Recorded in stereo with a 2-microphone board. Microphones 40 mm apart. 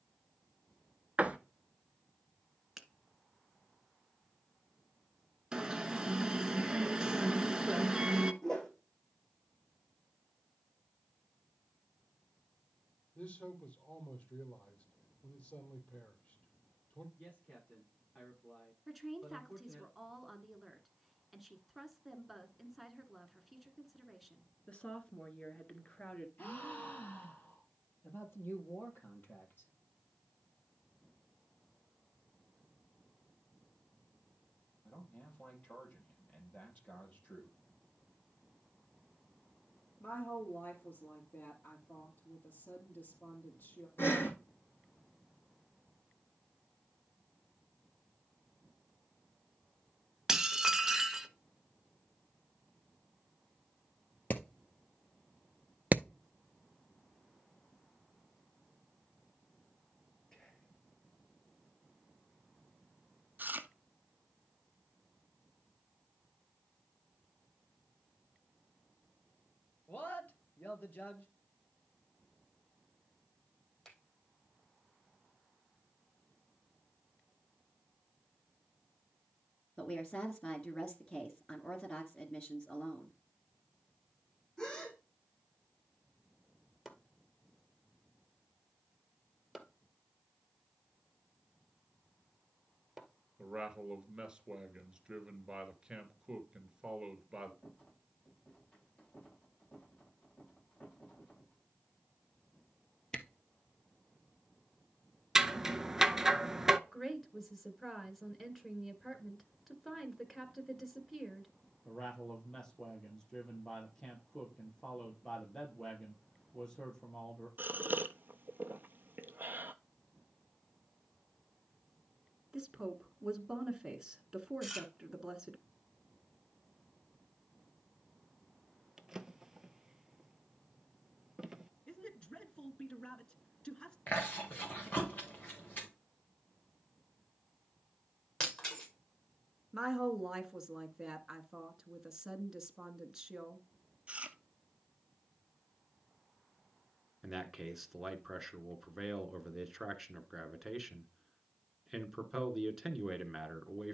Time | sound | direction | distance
1.2 | a door slam | 30° right (ahead or behind) | 1.0 m
2.8 | a finger snap | 5° right (ahead or behind) | 1.5 m
5.5 | an alarm | 20° right (ahead or behind) | 0.8 m
8.4 | a whoosh | 15° left (ahead or behind) | 4.5 m
13.2 | a man speaking | 50° left (ahead or behind) | 2.5 m
17.1 | a man speaking | 40° left (ahead or behind) | 7.5 m
18.9 | a woman speaking | centre (ahead or behind) | 1.2 m
24.7 | a woman speaking | 35° left (ahead or behind) | 1.5 m
26.4 | a gasp | 60° left (ahead or behind) | 2.5 m
28.0 | a man speaking | 60° left (ahead or behind) | 3.5 m
34.8 | a man speaking | 45° left (ahead or behind) | 4.5 m
40.0 | a woman speaking | 55° left (ahead or behind) | 2.5 m
44.0 | breathing | 80° left | 2.5 m
50.3 | dishes clattering | 15° right (ahead or behind) | 0.7 m
54.3 | hammering | 55° left (ahead or behind) | 1.3 m
55.9 | hammering | 45° right (ahead or behind) | 0.5 m
60.3 | whispering | 20° left (ahead or behind) | 5.5 m
63.4 | chewing | 55° right (ahead or behind) | 0.8 m
69.9 | a man speaking | 55° left (ahead or behind) | 2 m
73.8 | a finger snap | 20° left (ahead or behind) | 4 m
79.8 | a woman speaking | 35° left (ahead or behind) | 1.4 m
84.6 | a gasp | 20° left (ahead or behind) | 5.5 m
86.8 | chopping | centre (ahead or behind) | 1.8 m
93.4 | a man speaking | 20° right (ahead or behind) | 1.5 m
97.6 | a rattle | 45° left (ahead or behind) | 6 m
103.1 | a camera shutter | 25° left (ahead or behind) | 1.3 m
105.3 | scissors | 10° right (ahead or behind) | 0.6 m
106.9 | a woman speaking | 10° left (ahead or behind) | 1.5 m
111.8 | a man speaking | 20° left (ahead or behind) | 6 m
117.6 | a gasp | 60° right (ahead or behind) | 0.7 m
122.5 | a woman speaking | 10° right (ahead or behind) | 1.0 m
124.6 | chewing | 5° left (ahead or behind) | 2.5 m
129.0 | a drawer | 15° right (ahead or behind) | 0.7 m
131.9 | a man speaking | 30° left (ahead or behind) | 1.3 m
134.1 | chewing | 50° left (ahead or behind) | 3 m
138.4 | breaking glass | 30° left (ahead or behind) | 4.5 m
139.7 | a woman speaking | 15° right (ahead or behind) | 1.2 m
144.1 | chewing | 35° right (ahead or behind) | 0.9 m
147.2 | a man speaking | 5° right (ahead or behind) | 1.1 m